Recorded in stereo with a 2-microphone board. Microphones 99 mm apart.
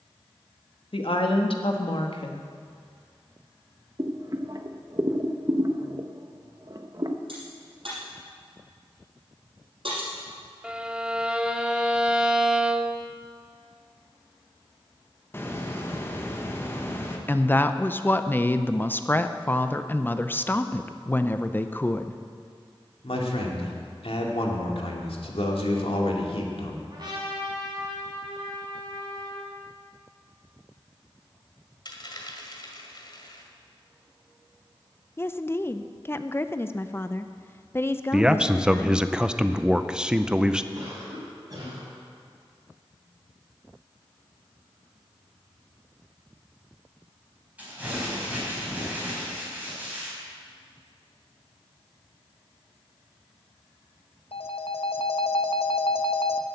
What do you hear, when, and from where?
0.9 s a woman speaking: 65° left (ahead or behind), 1.3 m
4.0 s boiling: 40° right (ahead or behind), 0.8 m
7.3 s a crack: 65° right (ahead or behind), 6.5 m
10.6 s a violin: 10° right (ahead or behind), 0.7 m
15.3 s a hiss: 25° left (ahead or behind), 1.4 m
17.3 s a woman speaking: 20° left (ahead or behind), 0.5 m
23.0 s a man speaking: 80° left, 2 m
26.9 s a trumpet: 45° right (ahead or behind), 4.5 m
31.9 s a dropped coin: 50° left (ahead or behind), 1.9 m
35.2 s a woman speaking: 25° left (ahead or behind), 0.5 m
38.1 s a man speaking: 10° right (ahead or behind), 0.5 m
40.7 s a cough: 40° right (ahead or behind), 6 m
47.6 s crumpling: 15° right (ahead or behind), 4.5 m
54.3 s a phone ringing: 75° left (ahead or behind), 0.6 m